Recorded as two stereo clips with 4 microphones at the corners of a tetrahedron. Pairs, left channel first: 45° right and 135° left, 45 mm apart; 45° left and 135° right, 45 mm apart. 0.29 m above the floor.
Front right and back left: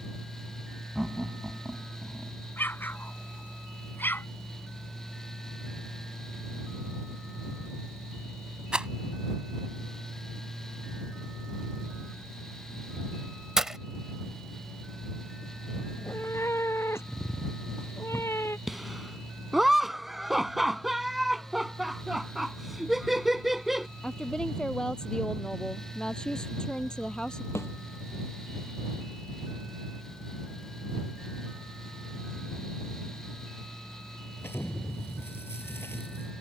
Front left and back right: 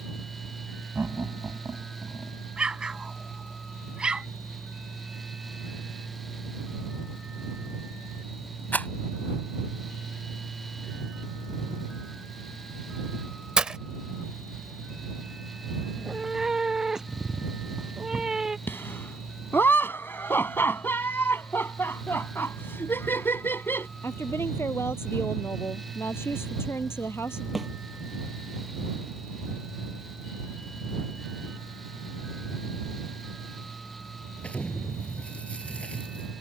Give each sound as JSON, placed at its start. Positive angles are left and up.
{"t": 0.9, "sound": "laughter", "azimuth_deg": -135}
{"t": 2.6, "sound": "an explosion", "azimuth_deg": -75}
{"t": 8.7, "sound": "a rattle", "azimuth_deg": 75}
{"t": 13.6, "sound": "breaking glass", "azimuth_deg": -170}
{"t": 15.9, "sound": "a cat meowing", "azimuth_deg": -60}
{"t": 18.7, "sound": "laughter", "azimuth_deg": 50}
{"t": 24.0, "sound": "a woman speaking", "azimuth_deg": 30}
{"t": 27.6, "sound": "a snare drum", "azimuth_deg": -50}
{"t": 34.4, "sound": "an explosion", "azimuth_deg": -20}